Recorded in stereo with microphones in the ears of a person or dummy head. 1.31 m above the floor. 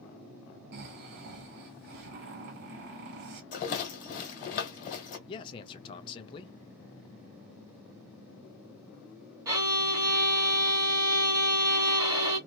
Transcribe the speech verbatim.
Yes, answered Tom simply.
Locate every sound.
0.7 s snoring: 45° right (ahead or behind), 0.6 m
3.5 s a rattle: 50° left (ahead or behind), 1.8 m
5.3 s a man speaking: 30° left (ahead or behind), 0.5 m
9.4 s a violin: 15° right (ahead or behind), 1.9 m